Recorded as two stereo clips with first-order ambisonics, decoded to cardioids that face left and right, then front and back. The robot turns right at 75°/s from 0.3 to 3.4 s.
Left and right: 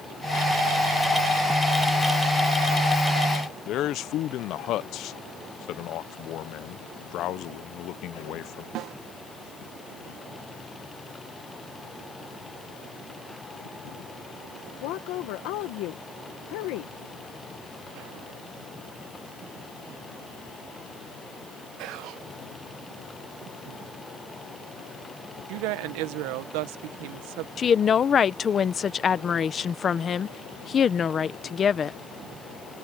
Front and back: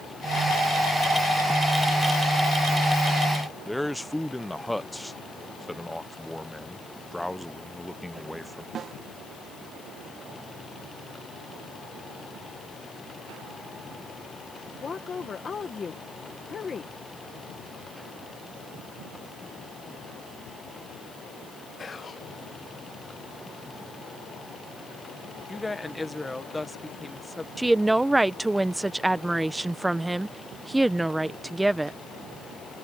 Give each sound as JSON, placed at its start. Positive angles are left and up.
{"t": 3.6, "sound": "a man speaking", "azimuth_deg": 85}
{"t": 8.8, "sound": "a snare drum", "azimuth_deg": -120}
{"t": 14.8, "sound": "a woman speaking", "azimuth_deg": 70}
{"t": 21.8, "sound": "whispering", "azimuth_deg": -70}
{"t": 25.5, "sound": "a woman speaking", "azimuth_deg": -80}
{"t": 27.6, "sound": "a woman speaking", "azimuth_deg": 100}